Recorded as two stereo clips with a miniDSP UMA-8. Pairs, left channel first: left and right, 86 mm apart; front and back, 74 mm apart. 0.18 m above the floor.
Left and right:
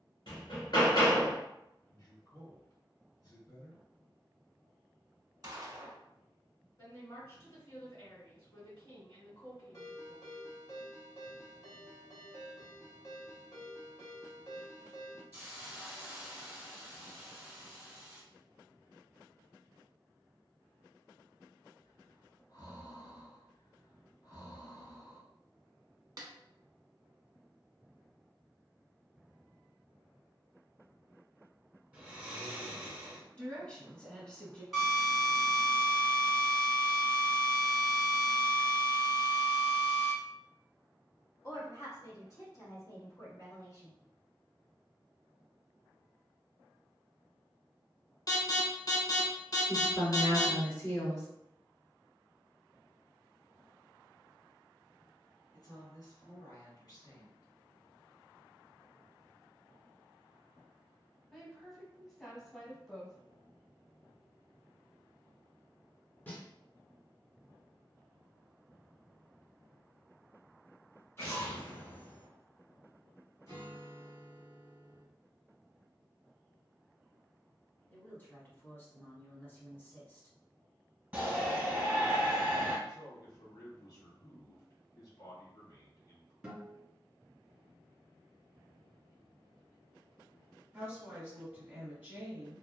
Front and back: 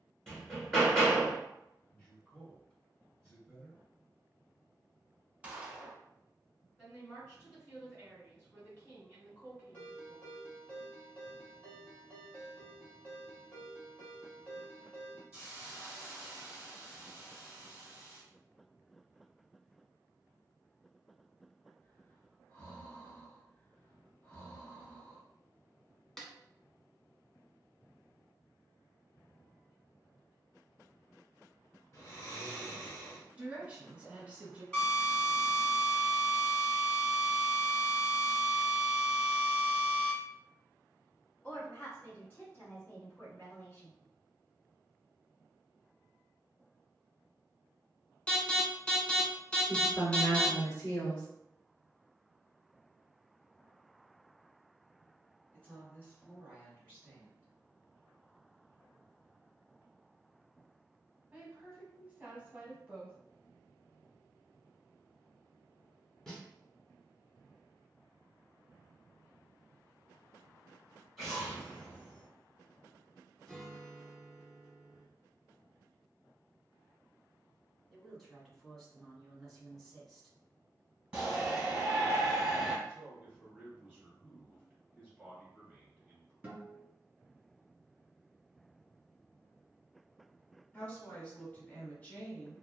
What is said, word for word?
Usually cold. Is it better? Then they marched to the field of Ares, where the king and the Colchians ruled. Directions and suggestions. Or perhaps Major Tifta has made important revelation. He was found the ass on his heels. It's on this floor, I understand. I am perfectly satisfied of both. I will try to force them on you unless you insist. So, if a rib was removed, his body remained in... Housewives looked at Emma Jane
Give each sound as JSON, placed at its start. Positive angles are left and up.
{"t": 0.3, "sound": "hammering", "azimuth_deg": 85, "distance_m": 1.2}
{"t": 1.9, "sound": "a man speaking", "azimuth_deg": 75, "distance_m": 1.8}
{"t": 5.4, "sound": "a gunshot", "azimuth_deg": -115, "distance_m": 0.7}
{"t": 6.8, "sound": "a woman speaking", "azimuth_deg": 60, "distance_m": 2.0}
{"t": 9.7, "sound": "a ringtone", "azimuth_deg": 55, "distance_m": 1.4}
{"t": 15.3, "sound": "a hiss", "azimuth_deg": -125, "distance_m": 1.2}
{"t": 21.8, "sound": "breathing", "azimuth_deg": 60, "distance_m": 0.7}
{"t": 26.2, "sound": "a snare drum", "azimuth_deg": -80, "distance_m": 0.6}
{"t": 31.9, "sound": "snoring", "azimuth_deg": -25, "distance_m": 1.4}
{"t": 33.4, "sound": "a woman speaking", "azimuth_deg": 145, "distance_m": 1.0}
{"t": 34.7, "sound": "a drill", "azimuth_deg": -5, "distance_m": 1.7}
{"t": 41.4, "sound": "a woman speaking", "azimuth_deg": 55, "distance_m": 1.7}
{"t": 48.3, "sound": "an alarm", "azimuth_deg": 75, "distance_m": 1.1}
{"t": 49.7, "sound": "a woman speaking", "azimuth_deg": 50, "distance_m": 1.9}
{"t": 55.5, "sound": "a woman speaking", "azimuth_deg": 70, "distance_m": 2.0}
{"t": 61.3, "sound": "a woman speaking", "azimuth_deg": 175, "distance_m": 1.0}
{"t": 66.3, "sound": "a snare drum", "azimuth_deg": 70, "distance_m": 0.9}
{"t": 71.2, "sound": "an explosion", "azimuth_deg": 85, "distance_m": 1.3}
{"t": 73.5, "sound": "a guitar", "azimuth_deg": 75, "distance_m": 1.7}
{"t": 77.9, "sound": "a woman speaking", "azimuth_deg": 80, "distance_m": 1.0}
{"t": 81.1, "sound": "a shout", "azimuth_deg": -125, "distance_m": 1.3}
{"t": 82.9, "sound": "a man speaking", "azimuth_deg": 80, "distance_m": 1.8}
{"t": 86.4, "sound": "a guitar", "azimuth_deg": -155, "distance_m": 1.7}
{"t": 90.7, "sound": "a woman speaking", "azimuth_deg": -45, "distance_m": 1.2}